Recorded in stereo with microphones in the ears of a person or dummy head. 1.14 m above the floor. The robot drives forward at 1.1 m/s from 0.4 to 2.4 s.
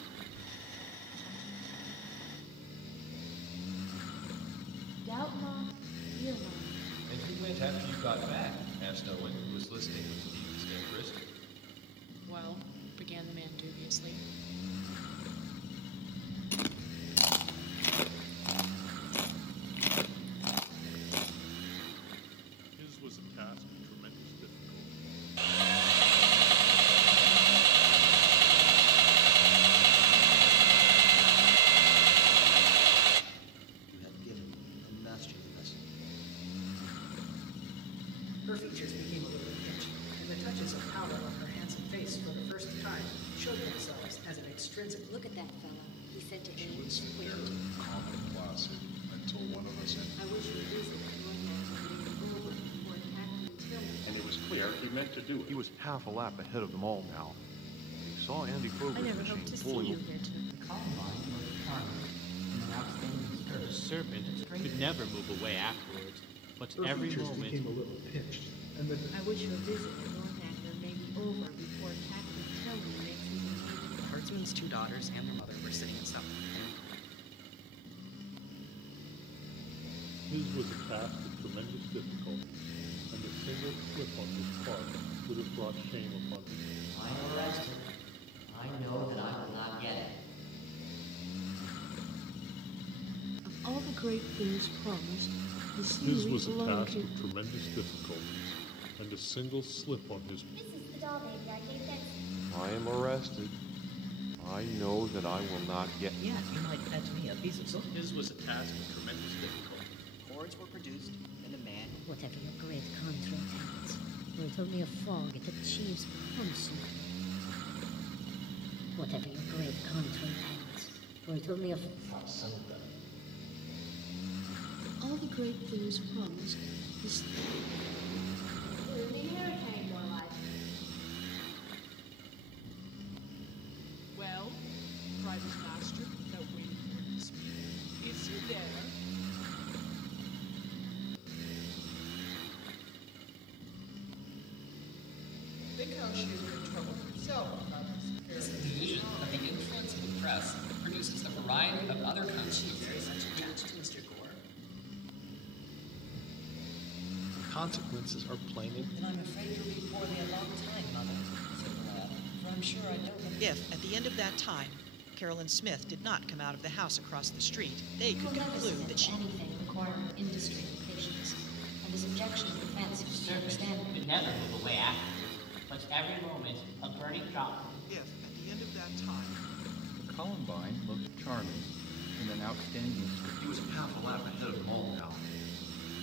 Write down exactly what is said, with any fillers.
Doubt not, fear not. And who went after you got back? Asked Owen, who was listening with the deepest interest. Well, began the man dubiously. His was a task of tremendous difficulty. You have given a masterly lesson. Her features became a little pinched, and the touches of powder on her handsome face for the first time showed themselves as an extrinsic. Look at that fellow, he said to Amy. She was fair, calm and placid, until one of us entered. I wish you would visit one man to bring him over before attacking until. And it was clear he meant to do it. He was half a lap ahead of them all now. He saw Andy Kroger's machine. I never hoped to see you here tonight. The Columbine was charming, and an outstanding spirit. The serpent could never move away afterwards, but every moment became a little pinched. And the I wish your visit at North Anchor may be over before Captain Tony makes his intention. The herdsman's two daughters and their mother were sitting at supper. His was a task of tremendous difficulty, and a single slip on his part would have brought shame upon him. I arrest him. I know that I will not get it. Of all the great things promised, the His was a task of tremendous difficulties, and a single slip on his... This is the doll baby I gave Betsy. I am arrested. I know that I will not get... Yes, you might fetch me a piece of silk. His was a task of tremendous difficulty. Cords were produced, and the man... Whatever your great contract has, or it only a fog at the chief's council. Whatever your great contract has, or it only a fog. All the great things promised is... Only a hurricane, more like. Well, Private Master, that waiting for him to speak, is he there? Think how she has been troubled herself about this affair. This illusion of the influence of the press produces a variety of other kinds of affairs such attached to Mister Gore. Consequences are plain and... Then I'm afraid you'll be poorly a long time, Mother, said the lad, for I'm sure I don't know... If, at the end of that time, Carolyn Smith did not come out of the house across the street, they could conclude that she... anything requiring industry and patience, and his objection to defense is understandable. Could never move away afterwards, but every moment a burning drop. If, at the end of that time... The Columbine looked charming, and an outstanding... He was half a lap ahead of them all now.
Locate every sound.
5.0 s a woman speaking: 20° left (ahead or behind), 2 m
7.1 s a man speaking: 50° right (ahead or behind), 6 m
12.3 s a woman speaking: 55° right (ahead or behind), 1.7 m
16.5 s chewing: 15° left (ahead or behind), 0.8 m
22.8 s a man speaking: 65° right (ahead or behind), 1.0 m
25.4 s sawing: 20° right (ahead or behind), 1.0 m
33.9 s a man speaking: 80° left, 3 m
38.5 s a man speaking: 65° left (ahead or behind), 5 m
45.1 s a woman speaking: 50° left (ahead or behind), 2.5 m
46.6 s a man speaking: 55° left (ahead or behind), 5.5 m
50.2 s a woman speaking: 70° left (ahead or behind), 4 m
54.0 s a man speaking: 30° left (ahead or behind), 2 m
55.5 s a man speaking: 15° right (ahead or behind), 0.6 m
59.0 s a woman speaking: 65° right (ahead or behind), 0.5 m
60.5 s a man speaking: 20° right (ahead or behind), 9 m
63.6 s a man speaking: 5° right (ahead or behind), 0.7 m
66.8 s a man speaking: 55° left (ahead or behind), 3.5 m
69.1 s a woman speaking: 45° left (ahead or behind), 1.9 m
74.0 s a man speaking: 60° left (ahead or behind), 1.0 m
80.3 s a man speaking: 30° right (ahead or behind), 1.1 m
86.8 s a man speaking: 40° left (ahead or behind), 6.5 m
93.5 s a woman speaking: 15° right (ahead or behind), 1.5 m
96.0 s a man speaking: 20° left (ahead or behind), 0.7 m
100.5 s a woman speaking: 25° right (ahead or behind), 5 m
102.4 s a man speaking: 5° right (ahead or behind), 0.6 m
106.2 s a man speaking: 55° right (ahead or behind), 1.6 m
107.9 s a man speaking: 70° left (ahead or behind), 2 m
110.1 s a man speaking: 20° left (ahead or behind), 2.5 m
112.1 s a woman speaking: 40° left (ahead or behind), 0.6 m
119.0 s a woman speaking: 20° left (ahead or behind), 2 m
122.0 s a man speaking: 55° right (ahead or behind), 4.5 m
124.8 s a woman speaking: 35° right (ahead or behind), 2 m
127.3 s an explosion: 60° left (ahead or behind), 7 m
128.9 s a woman speaking: 20° left (ahead or behind), 4 m
134.1 s a woman speaking: 20° left (ahead or behind), 1.6 m
145.8 s a woman speaking: 55° left (ahead or behind), 4.5 m
148.3 s a man speaking: 45° left (ahead or behind), 7 m
152.4 s a man speaking: 60° left (ahead or behind), 3.5 m
157.3 s a man speaking: 5° left (ahead or behind), 1.3 m
159.0 s a man speaking: 45° left (ahead or behind), 6 m
163.4 s a man speaking: 45° right (ahead or behind), 0.6 m
168.1 s a woman speaking: 35° right (ahead or behind), 8.5 m
173.0 s a man speaking: 15° left (ahead or behind), 9.5 m
177.9 s a man speaking: 85° left, 1.0 m
180.0 s a man speaking: 10° left (ahead or behind), 1.5 m
183.4 s a man speaking: 80° left, 5 m